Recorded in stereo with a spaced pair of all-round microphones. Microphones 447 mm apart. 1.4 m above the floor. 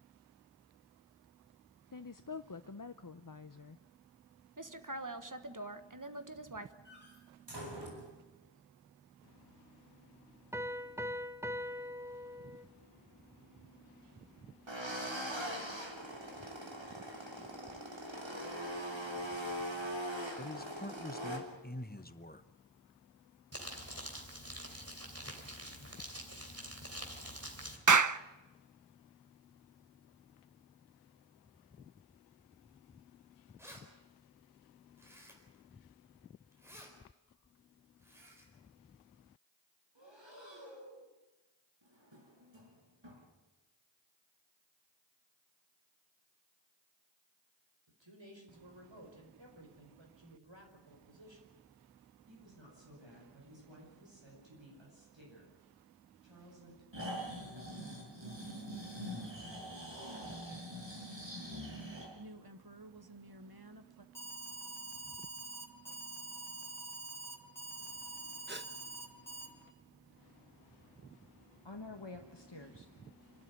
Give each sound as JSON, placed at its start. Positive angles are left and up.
{"t": 1.9, "sound": "a woman speaking", "side_deg": 45, "distance_m": 0.6}
{"t": 4.6, "sound": "a woman speaking", "side_deg": -45, "distance_m": 1.4}
{"t": 6.8, "sound": "a door slam", "side_deg": -65, "distance_m": 5.5}
{"t": 10.5, "sound": "a piano", "side_deg": -5, "distance_m": 1.0}
{"t": 14.7, "sound": "a drill", "side_deg": -80, "distance_m": 3.5}
{"t": 20.4, "sound": "a man speaking", "side_deg": 20, "distance_m": 0.9}
{"t": 23.5, "sound": "crumpling", "side_deg": -30, "distance_m": 3.0}
{"t": 27.9, "sound": "a clap", "side_deg": -45, "distance_m": 0.6}
{"t": 33.6, "sound": "keys jangling", "side_deg": -5, "distance_m": 4.0}
{"t": 40.0, "sound": "breathing", "side_deg": -75, "distance_m": 4.0}
{"t": 41.8, "sound": "a drawer", "side_deg": -75, "distance_m": 4.5}
{"t": 47.9, "sound": "a man speaking", "side_deg": -75, "distance_m": 5.0}
{"t": 52.3, "sound": "a woman speaking", "side_deg": -80, "distance_m": 9.5}
{"t": 56.9, "sound": "snoring", "side_deg": -75, "distance_m": 7.5}
{"t": 62.1, "sound": "a woman speaking", "side_deg": -55, "distance_m": 1.3}
{"t": 64.2, "sound": "an alarm", "side_deg": 65, "distance_m": 2.0}
{"t": 68.5, "sound": "a gasp", "side_deg": -25, "distance_m": 0.9}
{"t": 71.7, "sound": "a woman speaking", "side_deg": 65, "distance_m": 1.4}